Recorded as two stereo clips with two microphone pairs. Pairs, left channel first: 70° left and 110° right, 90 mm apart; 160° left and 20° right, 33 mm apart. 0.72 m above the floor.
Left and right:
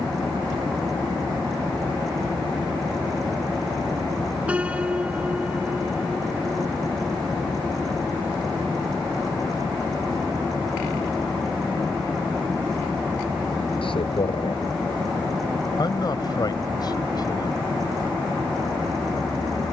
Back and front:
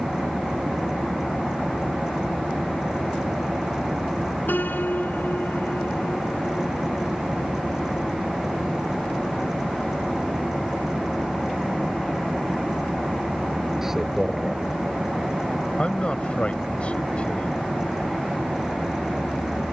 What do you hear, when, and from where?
4.5 s a piano: 175° left
13.8 s a man speaking: 55° left
15.8 s a man speaking: 110° left